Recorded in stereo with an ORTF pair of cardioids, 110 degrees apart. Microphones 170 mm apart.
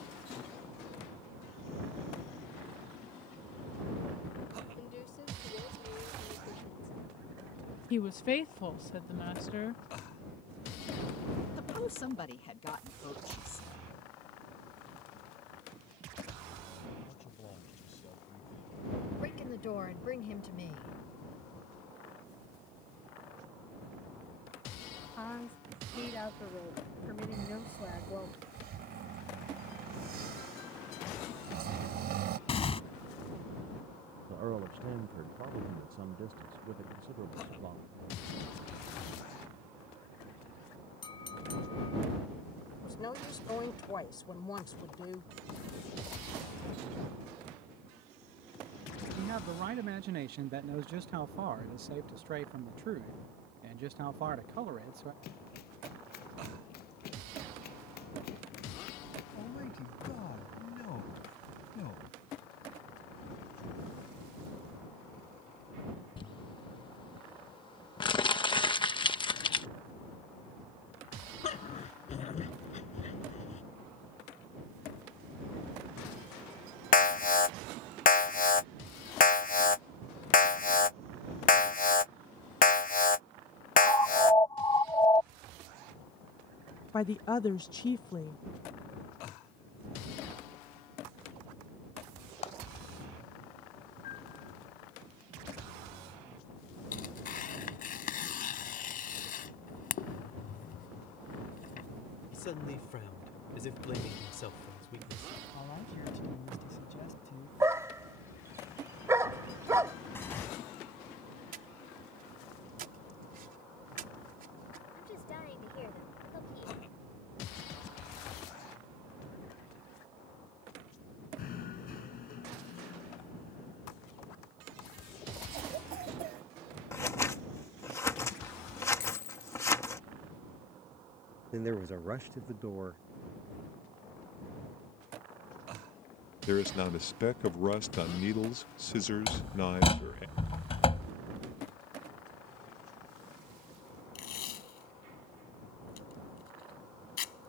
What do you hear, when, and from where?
4.8 s a woman speaking: 50° left
7.9 s a woman speaking: 50° left
11.6 s a woman speaking: 35° left
17.1 s a man speaking: 40° left
19.2 s a woman speaking: 60° left
25.2 s a woman speaking: 10° left
27.3 s snoring: 70° right
32.5 s tearing paper: 35° left
34.3 s a man speaking: 60° right
41.0 s a clink: 30° left
42.8 s a woman speaking: 25° left
49.2 s a man speaking: 70° right
55.2 s running footsteps: 65° left
59.3 s a man speaking: 65° left
66.2 s crumpling: 30° left
71.4 s a dog barking: 45° left
76.9 s an alarm: 55° left
83.8 s a siren: 25° left
86.9 s a woman speaking: 25° left
92.4 s a clap: 40° left
94.0 s a piano: 60° left
96.9 s tearing paper: 55° left
102.3 s a man speaking: 60° left
105.5 s a man speaking: 45° left
107.6 s a dog barking: 15° right
110.2 s tearing paper: 15° left
111.5 s breathing: 55° right
115.0 s a woman speaking: 60° left
121.4 s knocking: 60° left
125.5 s a cough: 65° right
126.9 s scissors: 15° left
129.0 s a dropped coin: 55° left
131.5 s a man speaking: 15° right
136.5 s a man speaking: 55° left
139.3 s a door slam: 35° left
144.2 s tape being pulled: 65° left